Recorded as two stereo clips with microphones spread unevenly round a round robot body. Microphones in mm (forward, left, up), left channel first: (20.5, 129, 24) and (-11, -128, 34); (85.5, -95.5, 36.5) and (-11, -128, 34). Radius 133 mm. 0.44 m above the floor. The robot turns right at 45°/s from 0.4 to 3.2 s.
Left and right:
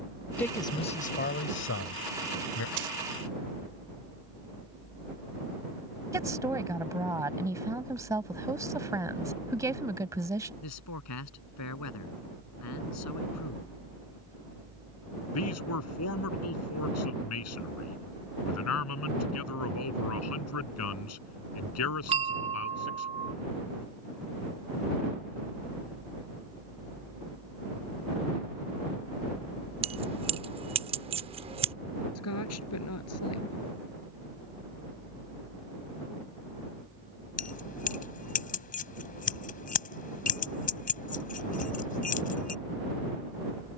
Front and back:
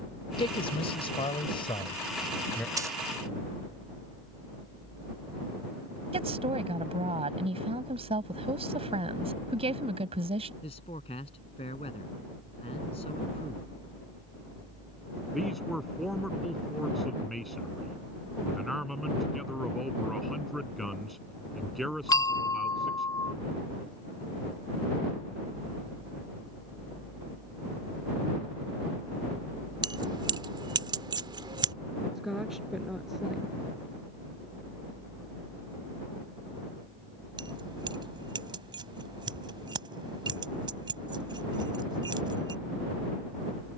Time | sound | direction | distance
0.4 | a man speaking | straight ahead | ?
2.8 | a dropped coin | 105° right | ?
6.1 | a woman speaking | 175° right | ?
10.6 | a man speaking | 70° left | ?
15.3 | a man speaking | 110° left | ?
22.1 | a bell | 30° right | ?
29.8 | keys jangling | 160° right | ?
32.1 | a woman speaking | 110° left | ?
37.4 | keys jangling | 140° left | ?